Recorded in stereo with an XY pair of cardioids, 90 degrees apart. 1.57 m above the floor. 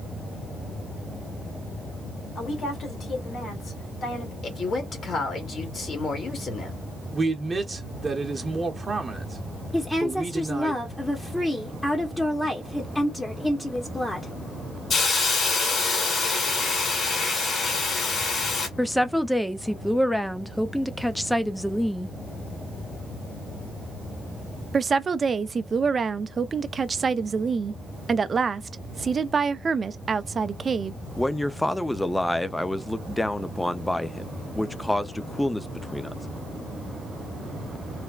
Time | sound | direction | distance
2.4 | a woman speaking | 70° left | 2 m
4.4 | a woman speaking | 55° left | 2 m
7.1 | a man speaking | 30° right | 1.0 m
9.7 | a woman speaking | 15° left | 0.9 m
14.9 | a hiss | 55° left | 2 m
18.8 | a woman speaking | 5° left | 0.6 m
24.7 | a woman speaking | 40° right | 0.5 m
31.2 | a man speaking | 10° left | 0.5 m